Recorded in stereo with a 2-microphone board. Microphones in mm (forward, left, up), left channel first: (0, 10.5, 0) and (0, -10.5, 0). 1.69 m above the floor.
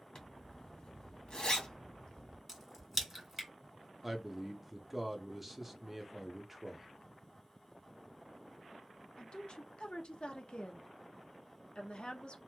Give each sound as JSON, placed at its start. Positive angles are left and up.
{"t": 0.1, "sound": "a zipper", "side_deg": 40, "distance_m": 1.0}
{"t": 2.5, "sound": "a crack", "side_deg": -5, "distance_m": 1.6}
{"t": 4.0, "sound": "a man speaking", "side_deg": -5, "distance_m": 0.7}
{"t": 9.2, "sound": "a woman speaking", "side_deg": 50, "distance_m": 0.6}